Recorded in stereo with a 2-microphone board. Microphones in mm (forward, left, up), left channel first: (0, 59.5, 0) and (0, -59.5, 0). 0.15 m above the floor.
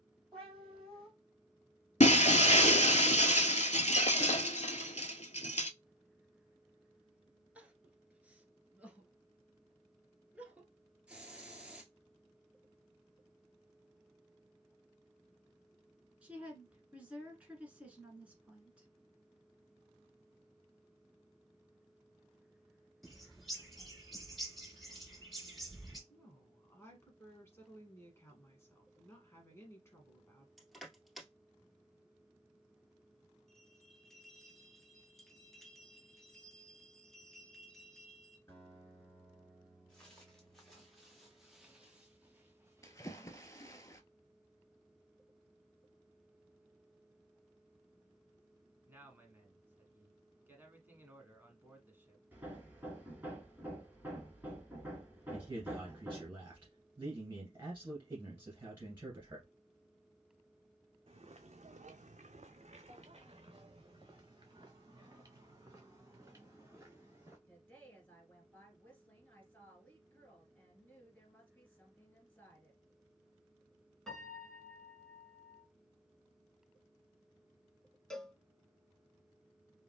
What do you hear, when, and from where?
0.3 s a cat meowing: 5° left (ahead or behind), 2.5 m
2.0 s breaking glass: 70° left (ahead or behind), 0.5 m
7.5 s crying: 10° right (ahead or behind), 0.9 m
11.1 s a hiss: 10° right (ahead or behind), 1.2 m
16.2 s a woman speaking: 10° right (ahead or behind), 1.7 m
23.0 s a bird: centre (ahead or behind), 2.5 m
26.1 s a woman speaking: 20° left (ahead or behind), 1.2 m
30.6 s crushing: centre (ahead or behind), 1.7 m
33.5 s a bell: centre (ahead or behind), 0.9 m
38.5 s a guitar: 15° left (ahead or behind), 2.5 m
39.9 s footsteps: 5° left (ahead or behind), 2 m; by 43.8 s 55° right (ahead or behind), 0.7 m
42.8 s a splash: 30° left (ahead or behind), 0.5 m
48.9 s a man speaking: 20° right (ahead or behind), 1.1 m
52.3 s hammering: 15° right (ahead or behind), 1.4 m
55.3 s a man speaking: 25° right (ahead or behind), 1.7 m
61.1 s footsteps: 50° right (ahead or behind), 0.8 m; by 67.4 s 20° right (ahead or behind), 3 m
67.5 s a woman speaking: 15° left (ahead or behind), 2 m
74.1 s a piano: 5° left (ahead or behind), 0.9 m
78.1 s a cowbell: 5° left (ahead or behind), 0.6 m